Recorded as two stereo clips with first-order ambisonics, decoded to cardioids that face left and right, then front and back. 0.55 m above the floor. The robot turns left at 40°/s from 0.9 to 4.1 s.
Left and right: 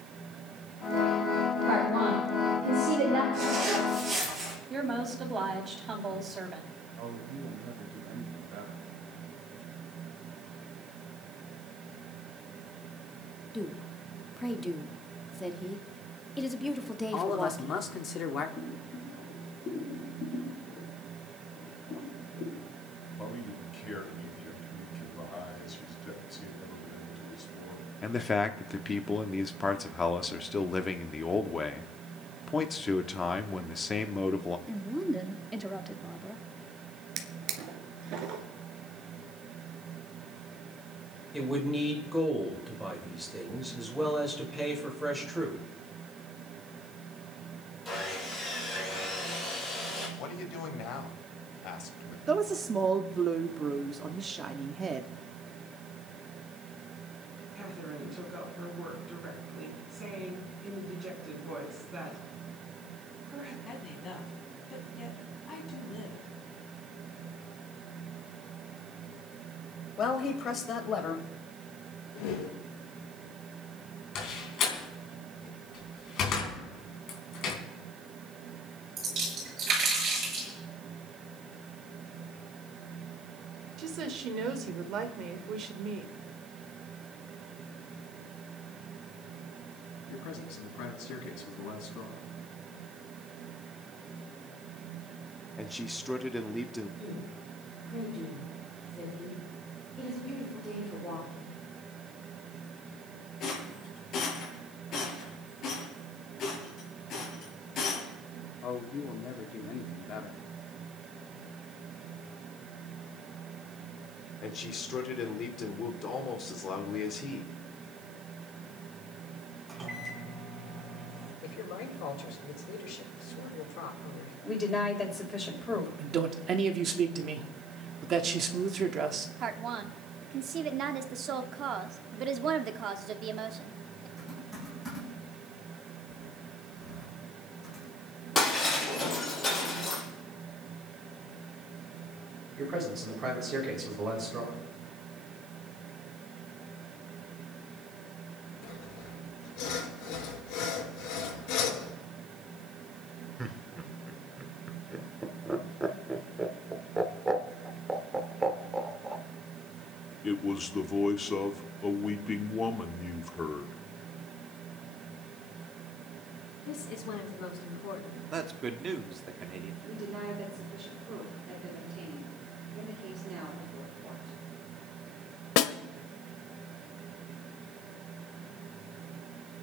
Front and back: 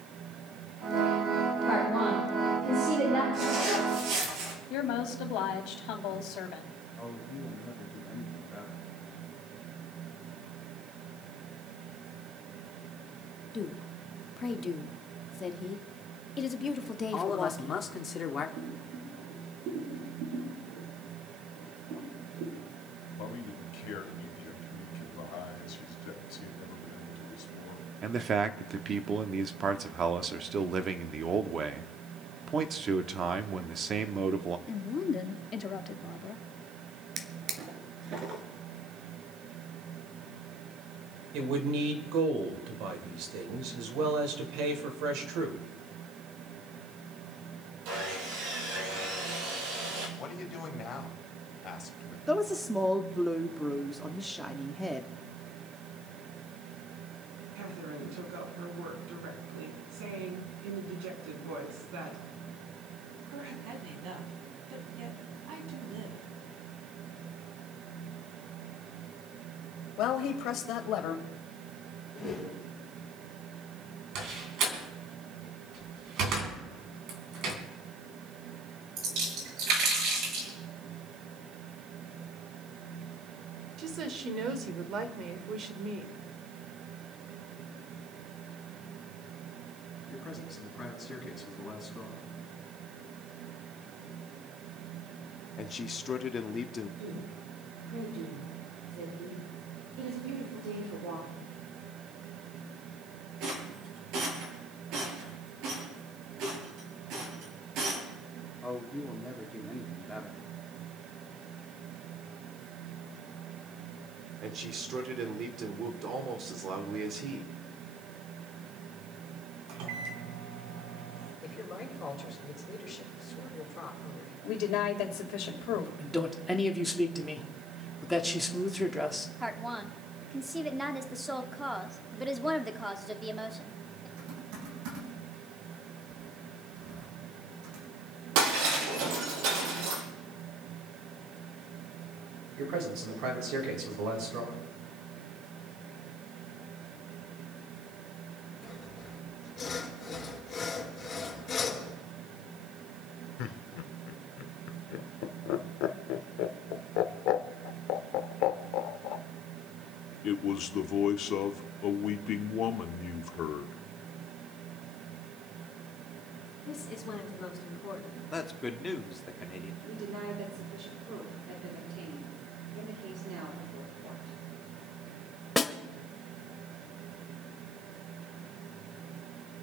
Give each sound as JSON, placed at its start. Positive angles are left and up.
{"t": 1.7, "sound": "a woman speaking", "azimuth_deg": -75, "distance_m": 7.0}
{"t": 3.3, "sound": "a zipper", "azimuth_deg": -135, "distance_m": 5.5}
{"t": 4.7, "sound": "a woman speaking", "azimuth_deg": -25, "distance_m": 3.0}
{"t": 7.0, "sound": "a man speaking", "azimuth_deg": -85, "distance_m": 2.5}
{"t": 13.5, "sound": "a woman speaking", "azimuth_deg": 10, "distance_m": 0.8}
{"t": 17.1, "sound": "a man speaking", "azimuth_deg": 50, "distance_m": 1.2}
{"t": 18.6, "sound": "boiling", "azimuth_deg": 155, "distance_m": 7.5}
{"t": 23.2, "sound": "a man speaking", "azimuth_deg": 10, "distance_m": 2.5}
{"t": 28.0, "sound": "a man speaking", "azimuth_deg": 150, "distance_m": 0.7}
{"t": 34.7, "sound": "a woman speaking", "azimuth_deg": -5, "distance_m": 0.7}
{"t": 37.2, "sound": "a drawer", "azimuth_deg": -125, "distance_m": 1.8}
{"t": 41.3, "sound": "a man speaking", "azimuth_deg": 180, "distance_m": 2.0}
{"t": 47.9, "sound": "sawing", "azimuth_deg": 170, "distance_m": 7.0}
{"t": 50.2, "sound": "a man speaking", "azimuth_deg": 60, "distance_m": 2.0}
{"t": 52.3, "sound": "a woman speaking", "azimuth_deg": -100, "distance_m": 0.6}
{"t": 57.5, "sound": "a woman speaking", "azimuth_deg": -170, "distance_m": 5.5}
{"t": 63.6, "sound": "a woman speaking", "azimuth_deg": 155, "distance_m": 3.5}
{"t": 70.0, "sound": "a woman speaking", "azimuth_deg": 35, "distance_m": 2.5}
{"t": 72.1, "sound": "a whoosh", "azimuth_deg": 90, "distance_m": 3.0}
{"t": 74.2, "sound": "a door slam", "azimuth_deg": 140, "distance_m": 3.5}
{"t": 79.0, "sound": "a splash", "azimuth_deg": -145, "distance_m": 7.0}
{"t": 83.8, "sound": "a woman speaking", "azimuth_deg": -130, "distance_m": 1.5}
{"t": 90.1, "sound": "a man speaking", "azimuth_deg": 85, "distance_m": 6.0}
{"t": 95.6, "sound": "a man speaking", "azimuth_deg": 0, "distance_m": 0.6}
{"t": 97.0, "sound": "a woman speaking", "azimuth_deg": 175, "distance_m": 8.5}
{"t": 103.4, "sound": "a rattle", "azimuth_deg": 145, "distance_m": 7.0}
{"t": 108.6, "sound": "a man speaking", "azimuth_deg": 90, "distance_m": 1.5}
{"t": 114.4, "sound": "a man speaking", "azimuth_deg": 140, "distance_m": 1.8}
{"t": 119.7, "sound": "a microwave", "azimuth_deg": -170, "distance_m": 3.5}
{"t": 121.4, "sound": "a man speaking", "azimuth_deg": 75, "distance_m": 5.5}
{"t": 124.4, "sound": "a woman speaking", "azimuth_deg": 15, "distance_m": 2.5}
{"t": 126.0, "sound": "a man speaking", "azimuth_deg": -90, "distance_m": 1.1}
{"t": 129.4, "sound": "a woman speaking", "azimuth_deg": -100, "distance_m": 0.8}
{"t": 134.2, "sound": "typing on a keyboard", "azimuth_deg": 180, "distance_m": 9.5}
{"t": 138.3, "sound": "breaking glass", "azimuth_deg": 165, "distance_m": 8.0}
{"t": 142.6, "sound": "a man speaking", "azimuth_deg": -155, "distance_m": 5.5}
{"t": 148.6, "sound": "sawing", "azimuth_deg": 70, "distance_m": 5.0}
{"t": 153.4, "sound": "laughter", "azimuth_deg": -15, "distance_m": 1.2}
{"t": 160.2, "sound": "a man speaking", "azimuth_deg": 25, "distance_m": 1.0}
{"t": 166.7, "sound": "a woman speaking", "azimuth_deg": 65, "distance_m": 4.0}
{"t": 168.3, "sound": "a man speaking", "azimuth_deg": -65, "distance_m": 1.0}
{"t": 169.8, "sound": "a woman speaking", "azimuth_deg": -145, "distance_m": 6.0}
{"t": 175.6, "sound": "a snare drum", "azimuth_deg": 85, "distance_m": 1.1}